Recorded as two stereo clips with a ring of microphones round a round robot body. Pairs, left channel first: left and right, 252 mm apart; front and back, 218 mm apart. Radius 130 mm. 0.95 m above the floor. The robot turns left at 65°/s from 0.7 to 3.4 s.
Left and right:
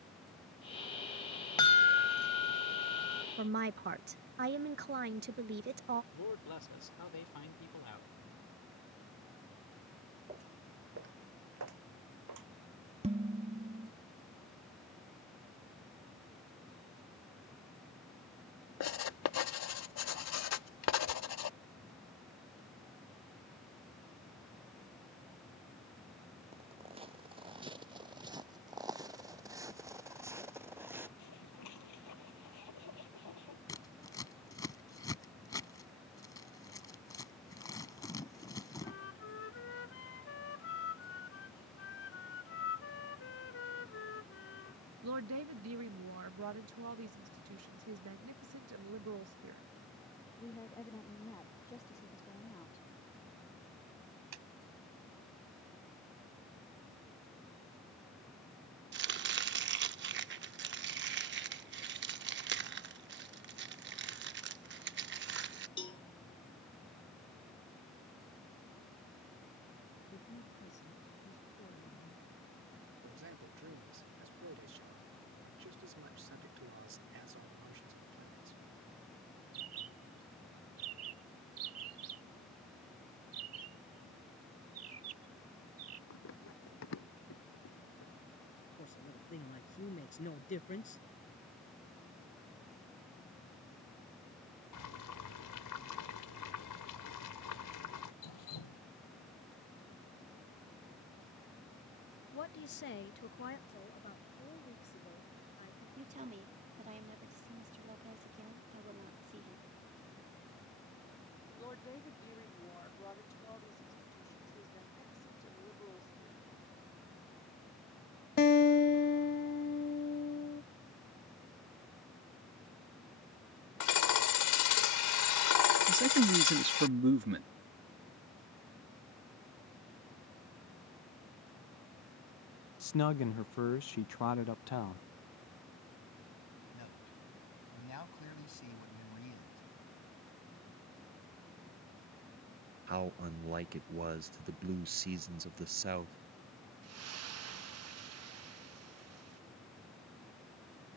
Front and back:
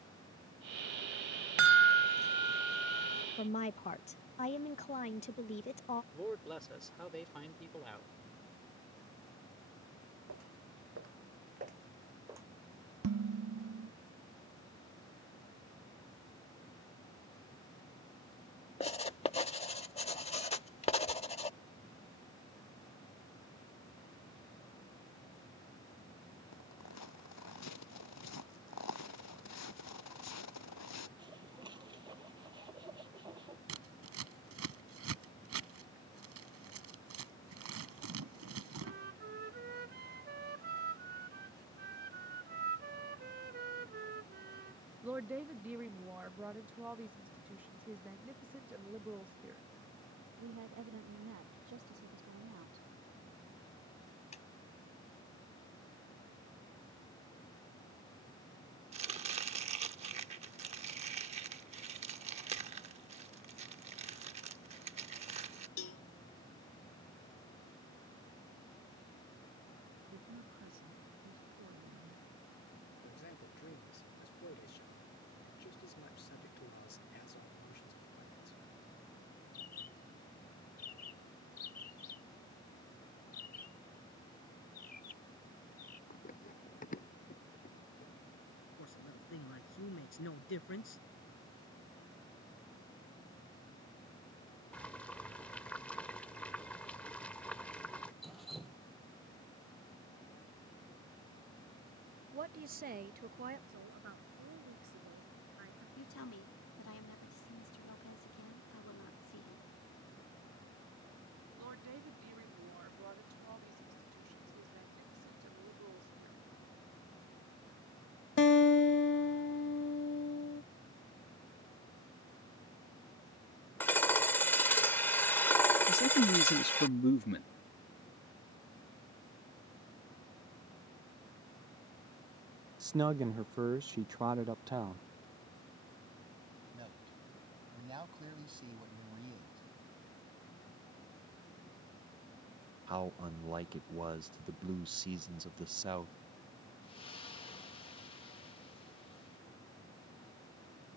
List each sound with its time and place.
1.6 s a chime: 165° left; by 3.2 s 55° left
3.4 s a woman speaking: 50° right; by 6.0 s 55° right
6.1 s a man speaking: 90° left
10.3 s footsteps: 155° right; by 12.5 s 100° right
13.0 s dishes clattering: 160° right
18.8 s writing: 60° left
26.5 s footsteps: 25° right; by 31.1 s 10° right
31.2 s dishes clattering: 110° left
33.7 s scissors: 165° left
38.8 s a flute: 135° left
45.0 s a woman speaking: 100° right
50.4 s a woman speaking: 165° left
54.3 s a clap: 65° right
58.9 s chopping: 120° right
65.8 s a cowbell: 20° left
70.1 s a woman speaking: 155° left
73.0 s a man speaking: 50° right
79.5 s a bird: 60° right
86.1 s running footsteps: 50° left; by 88.1 s 55° left
88.8 s a man speaking: 25° left
94.7 s boiling: 85° left
98.2 s dripping: 90° left
102.3 s a woman speaking: 135° left
103.7 s a woman speaking: 155° left
106.0 s a woman speaking: 30° right
111.6 s a woman speaking: 165° left
118.4 s a guitar: 35° left
123.8 s hammering: 80° left
125.9 s a man speaking: 50° right
132.8 s a man speaking: 105° left
136.7 s a man speaking: 110° left
142.9 s a man speaking: 120° right
146.8 s a splash: 70° right